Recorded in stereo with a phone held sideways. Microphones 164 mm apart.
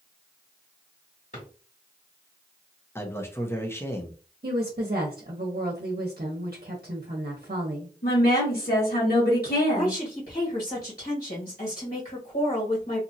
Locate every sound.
1.3 s a drawer: 55° left (ahead or behind), 1.6 m
3.0 s a man speaking: 15° left (ahead or behind), 0.7 m
4.4 s a woman speaking: 60° right (ahead or behind), 0.9 m
8.0 s a woman speaking: 70° left (ahead or behind), 1.4 m
9.8 s a woman speaking: 65° left (ahead or behind), 1.6 m